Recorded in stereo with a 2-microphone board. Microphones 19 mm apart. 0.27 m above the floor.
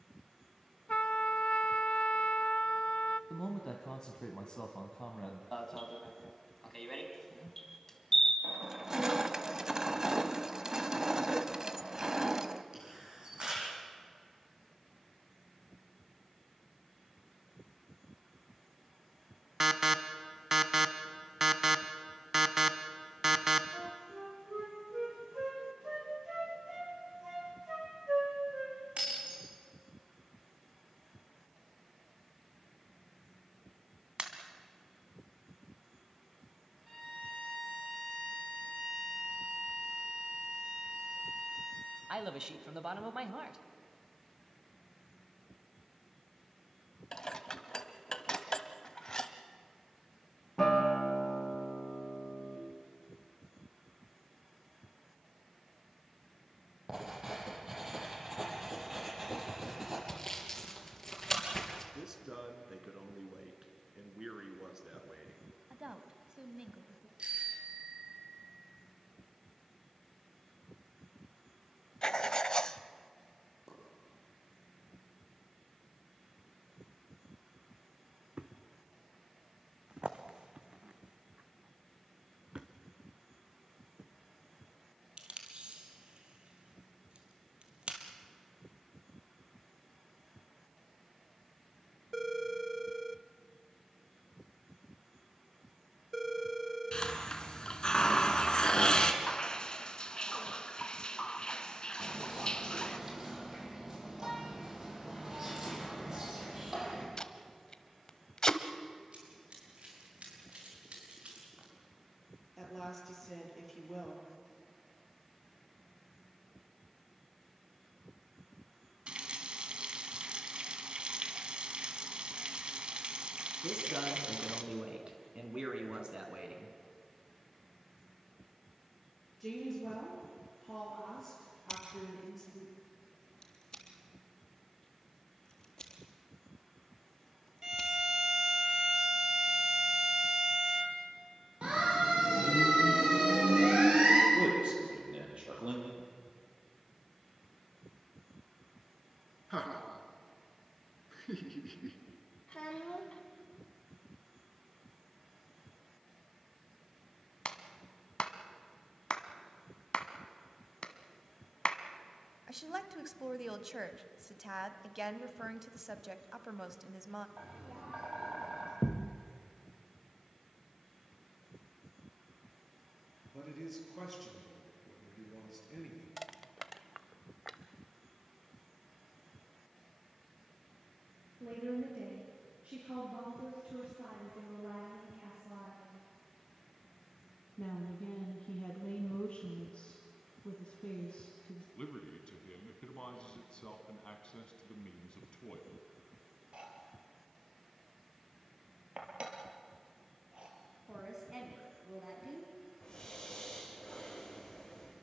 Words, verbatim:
The moment I concentrate myself on Comrade... Uh, so I'll do that. Okay, you ready? Mm-hmm. I love a sheep from the bottom of my heart. This done, they could only wait, and weary was that waiting. A doubt soon mingled with it. At last he said, "If you will." This done, they could only wait, and weary was that waiting. "Jane is well?" Paul asked, after an instant. Wait a second, Ned Chuckling. Ha ha. Honey? I should like to explore the old church, said Tad, again referring to the subject uppermost in his mind. But it is questionable whether he lost anything. Later in the day, she called Waldorf to her side as they were arriving on Castle Island. Now and again, he had lain motionless, with his face to the... Liberty to him epitomizes itself in access to the means of toil. Horace Edward, will that do?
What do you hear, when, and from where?
0.9 s a trumpet: 75° left (ahead or behind), 0.6 m
3.3 s a man speaking: 35° left (ahead or behind), 1.9 m
5.5 s an alarm: 15° left (ahead or behind), 2.5 m
8.4 s crushing: 25° right (ahead or behind), 1.0 m
12.7 s a camera shutter: 45° right (ahead or behind), 9 m
19.6 s an alarm: 25° right (ahead or behind), 1.2 m
23.7 s a flute: 25° right (ahead or behind), 7 m
29.0 s breaking glass: 70° right (ahead or behind), 7 m
34.2 s a pop: 55° right (ahead or behind), 2.5 m
36.9 s a violin: 10° right (ahead or behind), 8 m
42.1 s a man speaking: 35° right (ahead or behind), 1.5 m
47.1 s dishes clattering: 40° left (ahead or behind), 1.2 m
50.6 s a guitar: 10° left (ahead or behind), 5 m
56.9 s writing: 20° right (ahead or behind), 5.5 m
60.1 s sawing: 25° left (ahead or behind), 3.5 m
61.9 s a man speaking: 25° right (ahead or behind), 3 m
65.7 s a woman speaking: 40° right (ahead or behind), 1.4 m
67.2 s a bicycle bell: 55° right (ahead or behind), 4 m
72.0 s writing: 40° left (ahead or behind), 0.7 m
73.7 s a pop: 25° right (ahead or behind), 7.5 m
78.4 s a thud: 55° right (ahead or behind), 1.5 m
85.2 s tape being pulled: 70° right (ahead or behind), 2.5 m
92.1 s a phone ringing: 10° left (ahead or behind), 0.7 m
96.9 s a hiss: 50° left (ahead or behind), 2 m
99.2 s dripping: 55° left (ahead or behind), 1.3 m
102.0 s whispering: 30° right (ahead or behind), 8.5 m
107.2 s tape being pulled: 40° left (ahead or behind), 1.1 m
109.1 s running footsteps: 75° right (ahead or behind), 9 m; by 111.7 s 85° right, 8 m
112.6 s a woman speaking: centre (ahead or behind), 6 m
119.1 s a running tap: 60° right (ahead or behind), 1.3 m
123.6 s a man speaking: 50° right (ahead or behind), 3 m
129.4 s a woman speaking: 5° right (ahead or behind), 5.5 m
131.7 s scissors: 45° left (ahead or behind), 3.5 m
137.6 s a violin: 35° right (ahead or behind), 2 m
141.6 s a siren: 70° right (ahead or behind), 8.5 m; by 144.2 s 80° right, 7 m
144.3 s a man speaking: 65° right (ahead or behind), 7.5 m
149.5 s laughter: 15° left (ahead or behind), 2.5 m
152.5 s a child speaking: 60° left (ahead or behind), 1.5 m
157.4 s a clap: 60° left (ahead or behind), 1.4 m
162.5 s a woman speaking: 10° right (ahead or behind), 1.2 m
167.4 s tapping: 70° right (ahead or behind), 5.5 m
168.8 s a thud: 60° left (ahead or behind), 2 m
173.3 s a man speaking: 5° right (ahead or behind), 6 m
176.2 s crushing: 5° left (ahead or behind), 0.9 m
181.4 s a woman speaking: 75° right (ahead or behind), 5.5 m
187.6 s a woman speaking: 55° left (ahead or behind), 2.5 m
191.8 s a man speaking: 50° left (ahead or behind), 2.5 m
196.5 s cutlery clinking: 65° right (ahead or behind), 3.5 m
200.9 s a woman speaking: 25° right (ahead or behind), 3 m
202.8 s breathing: 45° left (ahead or behind), 10 m